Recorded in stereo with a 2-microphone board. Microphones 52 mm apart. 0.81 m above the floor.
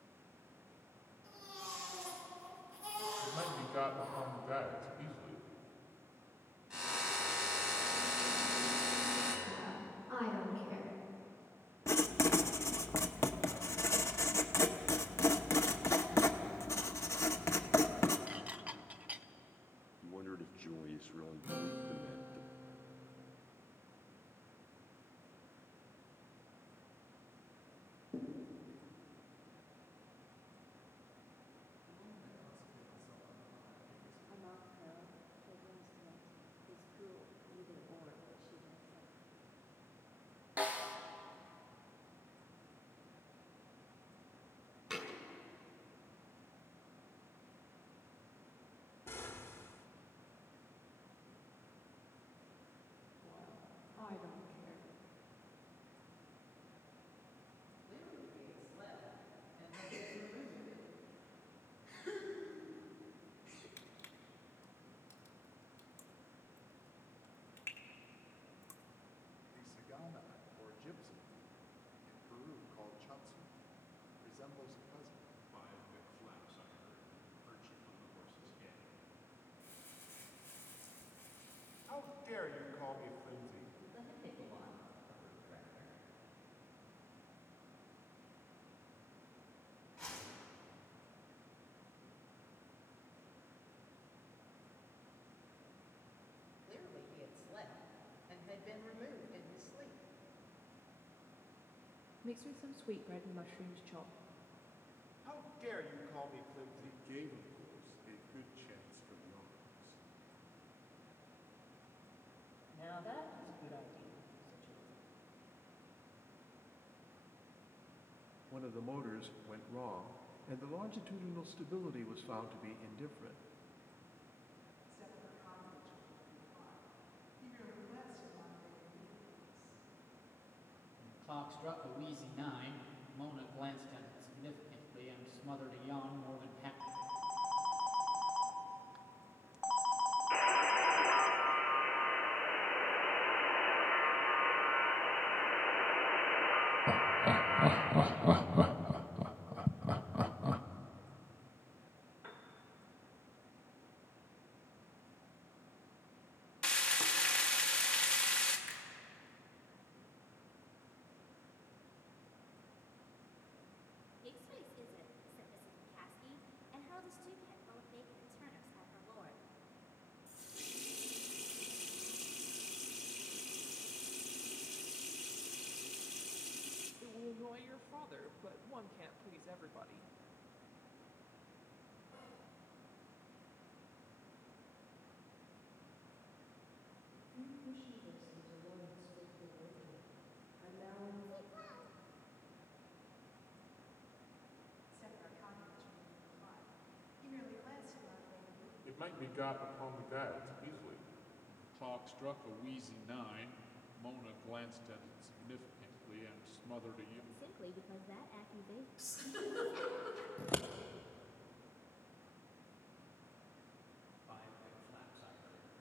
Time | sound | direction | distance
1.2 | a baby crying | 60° right (ahead or behind) | 7.5 m
3.2 | a man speaking | 30° right (ahead or behind) | 4 m
6.7 | a drill | 15° right (ahead or behind) | 4 m
9.4 | a woman speaking | 80° right | 7.5 m
11.9 | writing | 70° left (ahead or behind) | 0.8 m
18.3 | dishes clattering | 30° right (ahead or behind) | 0.5 m
20.0 | a man speaking | 25° left (ahead or behind) | 0.8 m
21.4 | a guitar | 40° right (ahead or behind) | 0.7 m
28.1 | a thud | 65° right (ahead or behind) | 6 m
31.9 | a man speaking | 70° right (ahead or behind) | 8.5 m
34.3 | a woman speaking | 20° right (ahead or behind) | 1.4 m
40.6 | a snare drum | 35° right (ahead or behind) | 2.5 m
44.9 | a thud | 15° right (ahead or behind) | 2.5 m
49.1 | an explosion | 60° left (ahead or behind) | 0.9 m
53.2 | a woman speaking | 30° left (ahead or behind) | 2.5 m
57.9 | a woman speaking | 20° right (ahead or behind) | 8.5 m
59.7 | a gasp | 15° left (ahead or behind) | 4 m
63.8 | crushing | 55° left (ahead or behind) | 1.2 m
69.5 | a man speaking | 15° left (ahead or behind) | 1.8 m
75.5 | a man speaking | 15° right (ahead or behind) | 6.5 m
79.6 | crumpling | 45° left (ahead or behind) | 4 m
81.9 | a man speaking | 55° left (ahead or behind) | 2.5 m
83.9 | a man speaking | 75° right (ahead or behind) | 3.5 m
90.0 | a whoosh | 15° left (ahead or behind) | 6 m
96.7 | a woman speaking | 25° right (ahead or behind) | 3 m
102.2 | a woman speaking | 35° right (ahead or behind) | 0.9 m
105.2 | a man speaking | 15° right (ahead or behind) | 2 m
106.8 | a man speaking | 55° right (ahead or behind) | 1.4 m
112.7 | a woman speaking | 35° left (ahead or behind) | 3.5 m
118.5 | a man speaking | 30° right (ahead or behind) | 0.8 m
124.9 | a woman speaking | 55° right (ahead or behind) | 6 m
131.0 | a man speaking | 25° right (ahead or behind) | 4 m
136.8 | a phone ringing | 15° right (ahead or behind) | 0.7 m
140.3 | a buzzer | 5° right (ahead or behind) | 6 m
146.9 | laughter | 30° right (ahead or behind) | 0.7 m
152.2 | a piano | 50° right (ahead or behind) | 2.5 m
156.6 | frying | 20° left (ahead or behind) | 1.3 m
158.7 | a finger snap | 50° right (ahead or behind) | 2.5 m
164.2 | a woman speaking | centre (ahead or behind) | 2.0 m
170.3 | a running tap | 10° right (ahead or behind) | 1.8 m
177.0 | a woman speaking | 30° right (ahead or behind) | 0.8 m
182.1 | whispering | 50° left (ahead or behind) | 1.1 m
187.2 | a woman speaking | 70° right (ahead or behind) | 3 m
191.2 | a child speaking | 35° left (ahead or behind) | 0.8 m
194.9 | a woman speaking | 5° left (ahead or behind) | 6.5 m
198.8 | a man speaking | 55° left (ahead or behind) | 1.7 m
201.5 | a man speaking | 5° right (ahead or behind) | 1.4 m
207.3 | a woman speaking | 40° left (ahead or behind) | 0.7 m
209.0 | a giggle | 5° right (ahead or behind) | 7 m
210.4 | scissors | 35° left (ahead or behind) | 0.9 m
214.3 | a man speaking | 55° right (ahead or behind) | 5.5 m